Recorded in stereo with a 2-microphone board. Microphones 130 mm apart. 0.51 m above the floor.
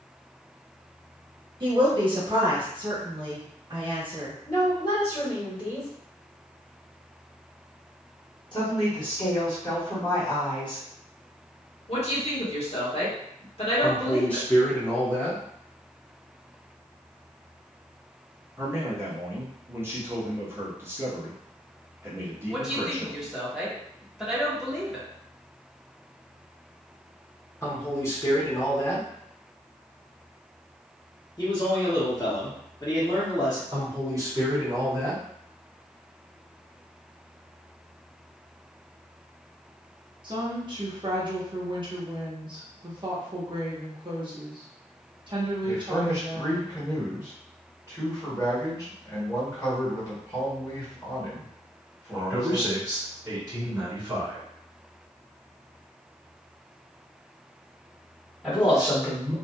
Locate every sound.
1.6 s a woman speaking: 40° right (ahead or behind), 1.1 m
4.5 s a woman speaking: 25° left (ahead or behind), 1.7 m
8.5 s a woman speaking: 40° left (ahead or behind), 1.2 m
11.9 s a woman speaking: 50° left (ahead or behind), 1.1 m
13.8 s a man speaking: 10° left (ahead or behind), 0.9 m
18.6 s a man speaking: 20° right (ahead or behind), 0.7 m
22.5 s a woman speaking: 5° right (ahead or behind), 0.8 m
27.6 s a man speaking: 20° left (ahead or behind), 0.9 m
31.4 s a man speaking: 30° left (ahead or behind), 0.7 m
33.7 s a man speaking: 25° right (ahead or behind), 1.0 m
40.2 s a woman speaking: 35° right (ahead or behind), 0.8 m
45.6 s a man speaking: 15° left (ahead or behind), 1.6 m
52.1 s a man speaking: 25° right (ahead or behind), 1.5 m
58.4 s a man speaking: 15° left (ahead or behind), 1.2 m